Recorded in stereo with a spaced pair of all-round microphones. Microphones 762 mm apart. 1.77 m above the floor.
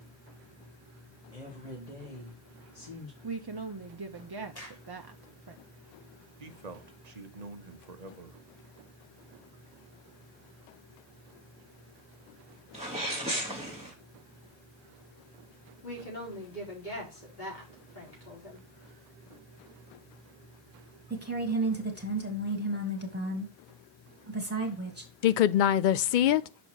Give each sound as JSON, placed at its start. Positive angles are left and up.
{"t": 1.3, "sound": "a woman speaking", "side_deg": 65, "distance_m": 2.5}
{"t": 3.2, "sound": "a woman speaking", "side_deg": -35, "distance_m": 0.6}
{"t": 4.5, "sound": "a crack", "side_deg": 55, "distance_m": 3.0}
{"t": 6.4, "sound": "a man speaking", "side_deg": -60, "distance_m": 1.1}
{"t": 12.7, "sound": "a sneeze", "side_deg": -10, "distance_m": 1.2}
{"t": 15.8, "sound": "a woman speaking", "side_deg": 80, "distance_m": 4.0}
{"t": 21.1, "sound": "a woman speaking", "side_deg": -15, "distance_m": 1.7}
{"t": 25.2, "sound": "a woman speaking", "side_deg": 85, "distance_m": 0.6}